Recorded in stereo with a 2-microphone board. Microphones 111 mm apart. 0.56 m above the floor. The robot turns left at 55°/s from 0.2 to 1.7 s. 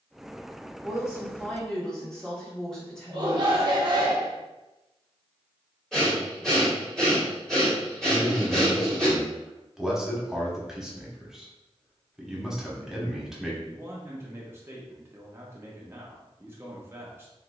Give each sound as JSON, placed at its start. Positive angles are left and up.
{"t": 0.8, "sound": "a woman speaking", "azimuth_deg": 55, "distance_m": 1.4}
{"t": 3.1, "sound": "a shout", "side_deg": -45, "distance_m": 1.1}
{"t": 5.9, "sound": "breathing", "side_deg": 5, "distance_m": 1.9}
{"t": 8.1, "sound": "a man speaking", "side_deg": -5, "distance_m": 1.0}
{"t": 13.7, "sound": "a man speaking", "side_deg": -20, "distance_m": 0.7}